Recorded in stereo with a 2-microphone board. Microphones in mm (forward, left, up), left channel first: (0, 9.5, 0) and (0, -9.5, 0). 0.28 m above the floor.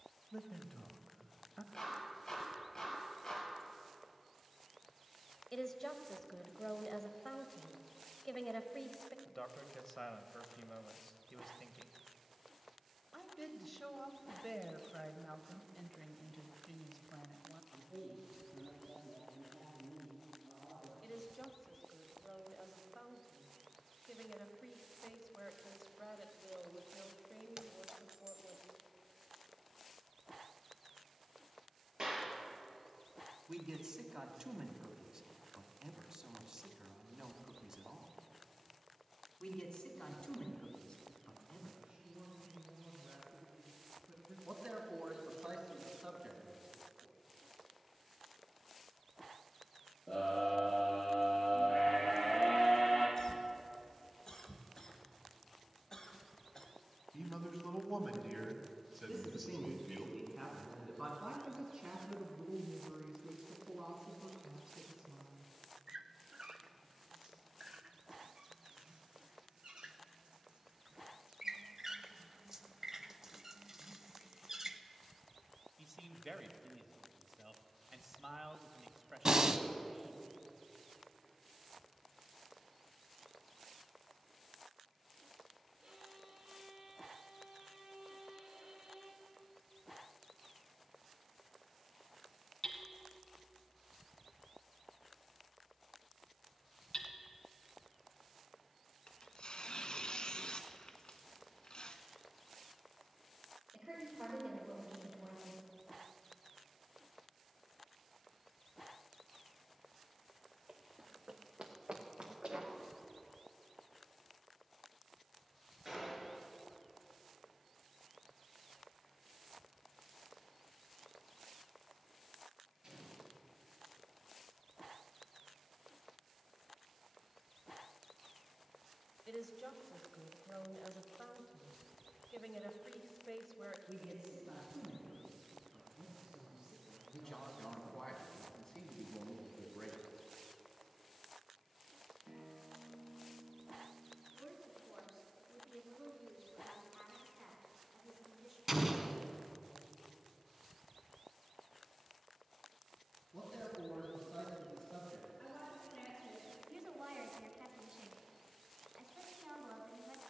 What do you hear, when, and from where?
0.3 s a man speaking: 20° left (ahead or behind), 1.1 m
1.7 s a clap: 15° left (ahead or behind), 5 m
5.5 s a woman speaking: 20° left (ahead or behind), 0.9 m
9.2 s a man speaking: 15° left (ahead or behind), 0.9 m
13.1 s a woman speaking: centre (ahead or behind), 0.9 m
17.7 s a man speaking: 25° right (ahead or behind), 6 m
21.0 s a woman speaking: centre (ahead or behind), 1.1 m
27.6 s a clink: 40° right (ahead or behind), 0.8 m
32.0 s a clap: 45° right (ahead or behind), 5.5 m
33.5 s a man speaking: 40° right (ahead or behind), 1.6 m
39.4 s a man speaking: 50° left (ahead or behind), 2.5 m
41.8 s a man speaking: 65° right (ahead or behind), 3.5 m
44.5 s a man speaking: 55° right (ahead or behind), 2.5 m
50.1 s a scream: centre (ahead or behind), 4 m
53.2 s a cough: 35° left (ahead or behind), 1.5 m
57.1 s a man speaking: 15° right (ahead or behind), 1.9 m
59.1 s a man speaking: 20° right (ahead or behind), 2.5 m
61.2 s a woman speaking: 35° right (ahead or behind), 2.5 m
65.9 s a squeak: 75° right (ahead or behind), 0.9 m
71.4 s a squeak: 30° right (ahead or behind), 0.8 m
75.8 s a man speaking: 15° right (ahead or behind), 1.0 m
79.2 s breathing: 45° right (ahead or behind), 0.7 m
85.8 s a violin: 55° right (ahead or behind), 5 m
92.6 s hammering: 25° left (ahead or behind), 1.8 m
99.1 s tearing paper: 60° left (ahead or behind), 0.9 m
103.7 s a woman speaking: 55° right (ahead or behind), 5.5 m
110.7 s running footsteps: 40° right (ahead or behind), 1.5 m; by 112.7 s 70° right (ahead or behind), 3 m
115.8 s a gunshot: 30° right (ahead or behind), 5 m
122.8 s an explosion: 45° right (ahead or behind), 5.5 m
129.3 s a woman speaking: centre (ahead or behind), 1.1 m
133.9 s a man speaking: 40° right (ahead or behind), 3.5 m
137.1 s a man speaking: 15° left (ahead or behind), 2.5 m
142.3 s a guitar: 60° right (ahead or behind), 4 m
144.3 s a woman speaking: 20° right (ahead or behind), 3 m
148.7 s an explosion: 20° right (ahead or behind), 1.2 m
153.3 s a man speaking: 20° left (ahead or behind), 5 m
155.4 s a woman speaking: 30° left (ahead or behind), 4 m
156.7 s a woman speaking: 40° right (ahead or behind), 2.5 m